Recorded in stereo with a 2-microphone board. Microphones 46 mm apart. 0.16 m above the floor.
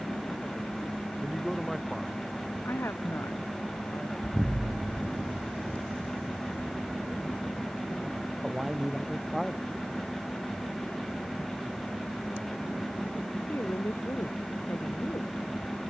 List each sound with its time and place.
1.2 s a man speaking: 5° left (ahead or behind)
2.6 s a woman speaking: 70° left (ahead or behind)
4.2 s an explosion: 35° right (ahead or behind)
8.4 s a man speaking: centre (ahead or behind)
13.5 s a woman speaking: 60° left (ahead or behind)